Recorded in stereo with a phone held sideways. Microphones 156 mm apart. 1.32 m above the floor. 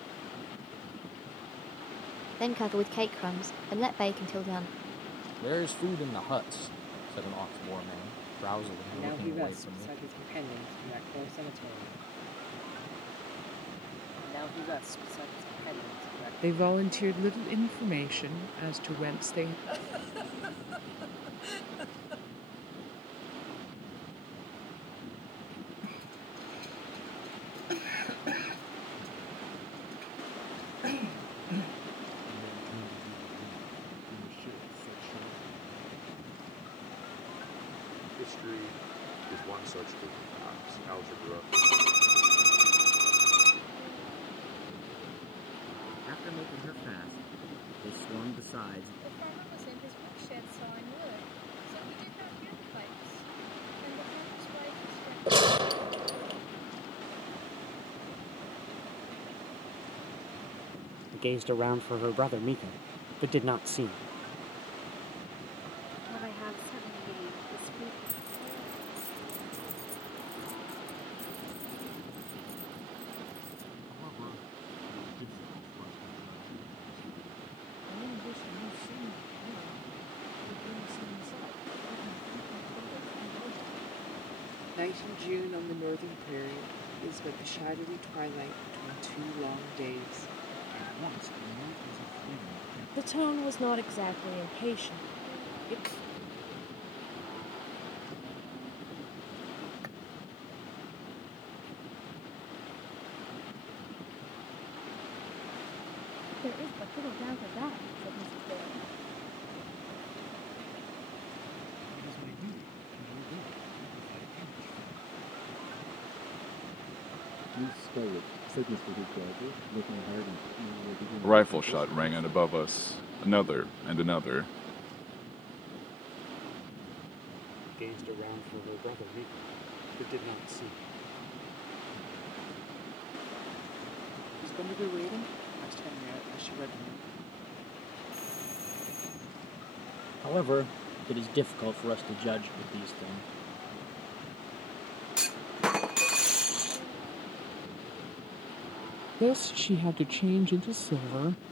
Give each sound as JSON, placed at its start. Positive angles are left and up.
{"t": 2.4, "sound": "a woman speaking", "side_deg": 5}
{"t": 5.4, "sound": "a man speaking", "side_deg": 30}
{"t": 8.9, "sound": "a man speaking", "side_deg": -85}
{"t": 14.2, "sound": "a man speaking", "side_deg": 25}
{"t": 16.4, "sound": "a woman speaking", "side_deg": -65}
{"t": 19.7, "sound": "a giggle", "side_deg": 0}
{"t": 25.8, "sound": "a cough", "side_deg": -85}
{"t": 32.3, "sound": "a man speaking", "side_deg": -60}
{"t": 38.2, "sound": "a man speaking", "side_deg": -25}
{"t": 41.5, "sound": "a violin", "side_deg": -40}
{"t": 46.1, "sound": "a man speaking", "side_deg": -10}
{"t": 49.0, "sound": "a woman speaking", "side_deg": -85}
{"t": 55.3, "sound": "a gunshot", "side_deg": -35}
{"t": 61.1, "sound": "a man speaking", "side_deg": -40}
{"t": 66.1, "sound": "a woman speaking", "side_deg": -10}
{"t": 68.1, "sound": "keys jangling", "side_deg": -20}
{"t": 73.9, "sound": "a man speaking", "side_deg": -25}
{"t": 77.9, "sound": "a man speaking", "side_deg": -30}
{"t": 84.8, "sound": "a woman speaking", "side_deg": -80}
{"t": 90.7, "sound": "a man speaking", "side_deg": -85}
{"t": 93.0, "sound": "a woman speaking", "side_deg": 50}
{"t": 95.8, "sound": "a snare drum", "side_deg": 75}
{"t": 99.8, "sound": "footsteps", "side_deg": -25}
{"t": 106.4, "sound": "a woman speaking", "side_deg": -15}
{"t": 112.0, "sound": "a man speaking", "side_deg": -75}
{"t": 117.5, "sound": "a man speaking", "side_deg": -75}
{"t": 121.2, "sound": "a man speaking", "side_deg": 10}
{"t": 127.7, "sound": "a man speaking", "side_deg": -65}
{"t": 134.4, "sound": "a woman speaking", "side_deg": -10}
{"t": 138.1, "sound": "a doorbell", "side_deg": 20}
{"t": 140.2, "sound": "a man speaking", "side_deg": 35}
{"t": 145.2, "sound": "a clunk", "side_deg": -5}
{"t": 149.2, "sound": "a woman speaking", "side_deg": -40}